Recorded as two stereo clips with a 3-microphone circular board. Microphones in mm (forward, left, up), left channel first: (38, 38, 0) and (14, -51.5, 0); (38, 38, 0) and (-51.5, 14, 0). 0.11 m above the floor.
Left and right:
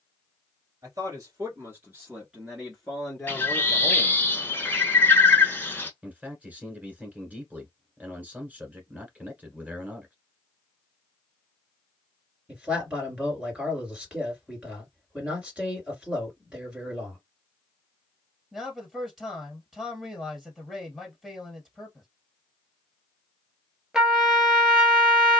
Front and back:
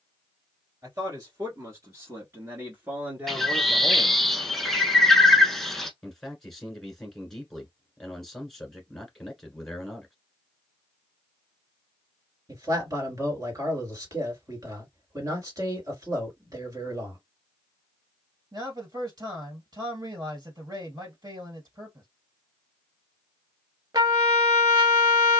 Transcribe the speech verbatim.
I thought his foot must have slipped and that he had fallen down one of the holes. In fact, he seemed to be thinking deeply, and on some subject not connected with aeronautics. A flat-bottomed boat like our little skiff, we thought, would not stay afloat there very long. Now for the first time, Tom realized that the raid might fail in its purpose.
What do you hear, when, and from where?
0.8 s a man speaking: 130° right, 1.5 m; by 4.3 s 120° left, 1.5 m
3.3 s a bird: 100° left, 0.6 m
6.0 s a man speaking: 70° right, 1.2 m
12.5 s a man speaking: straight behind, 2 m
18.5 s a man speaking: 170° left, 1.9 m
23.9 s a trumpet: 175° left, 0.9 m